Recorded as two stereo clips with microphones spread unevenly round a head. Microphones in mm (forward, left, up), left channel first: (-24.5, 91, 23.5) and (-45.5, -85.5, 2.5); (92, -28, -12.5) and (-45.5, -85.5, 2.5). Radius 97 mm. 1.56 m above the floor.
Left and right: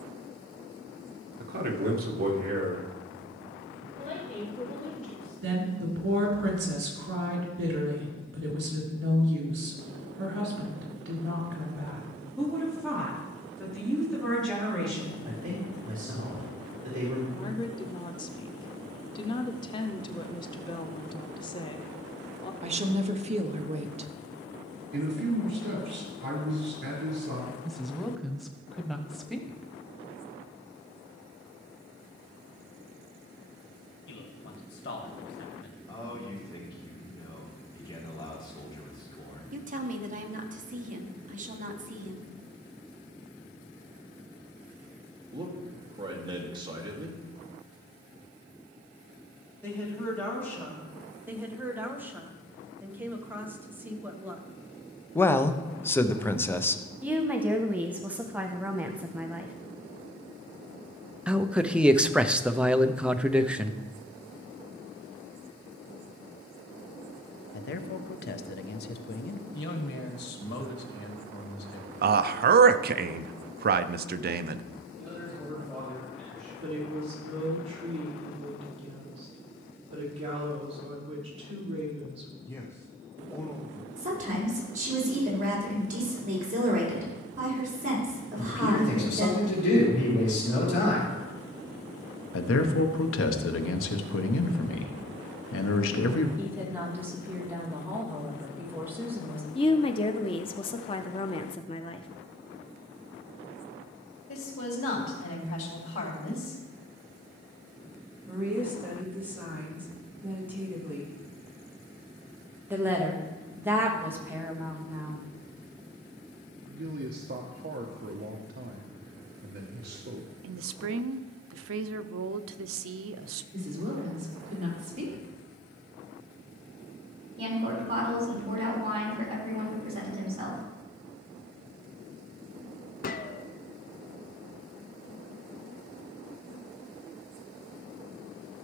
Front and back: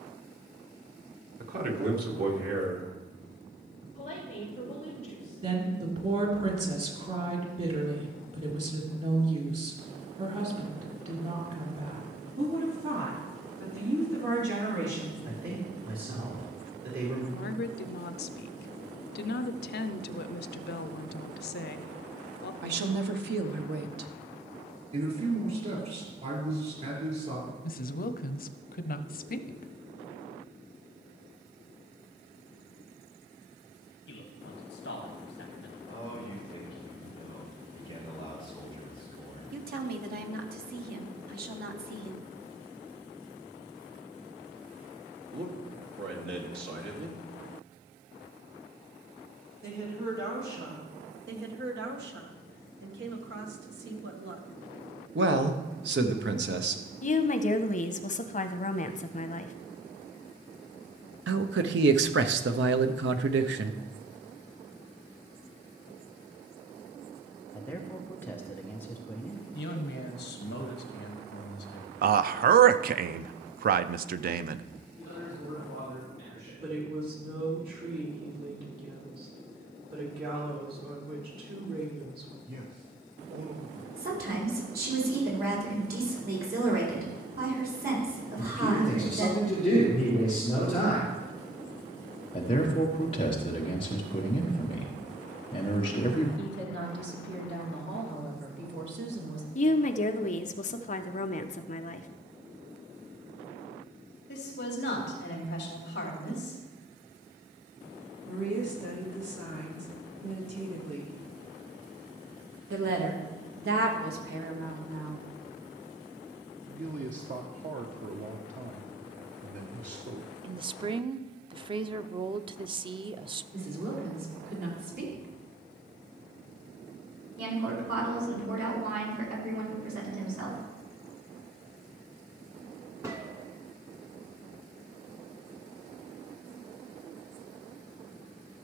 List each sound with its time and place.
1.4 s a man speaking: 125° right, 1.3 m; by 3.8 s 145° right, 4.5 m
3.9 s a woman speaking: 125° left, 5.5 m
5.4 s a woman speaking: 115° right, 3.5 m
12.4 s a woman speaking: 170° left, 3.5 m
15.2 s a man speaking: 140° right, 3 m
17.3 s a woman speaking: 15° left, 0.5 m
22.6 s a woman speaking: 150° right, 1.0 m
24.9 s a man speaking: 120° right, 5 m
27.6 s a woman speaking: 5° right, 0.6 m
34.1 s a man speaking: 45° left, 1.6 m
35.9 s a man speaking: 150° left, 3.5 m
39.5 s a woman speaking: 145° right, 1.3 m
45.3 s a man speaking: 160° right, 2 m
49.6 s a woman speaking: 165° left, 3 m
51.3 s a woman speaking: 175° right, 1.4 m
55.1 s a man speaking: 165° left, 0.7 m
57.0 s a woman speaking: 10° right, 0.7 m
61.3 s a man speaking: straight behind, 0.6 m
67.5 s a man speaking: 105° left, 0.7 m
69.5 s a man speaking: 45° left, 1.4 m
72.0 s a man speaking: 130° right, 0.5 m
75.0 s a man speaking: 170° left, 4 m
76.6 s a woman speaking: 155° right, 4.5 m
82.5 s a man speaking: 160° left, 0.9 m
84.0 s a woman speaking: 140° right, 4.5 m
88.3 s a man speaking: 110° left, 4 m
92.3 s a man speaking: 85° left, 1.0 m
96.4 s a woman speaking: 175° right, 2.5 m
99.5 s a woman speaking: 40° left, 0.5 m
104.3 s a woman speaking: 60° left, 2.5 m
108.3 s a woman speaking: 175° right, 3 m
112.7 s a woman speaking: 175° right, 1.4 m
116.7 s a man speaking: 130° right, 0.9 m
120.4 s a woman speaking: 100° right, 0.6 m
123.5 s a woman speaking: 150° right, 4.5 m
127.4 s a woman speaking: 155° right, 4.5 m
133.0 s a gunshot: 125° left, 0.6 m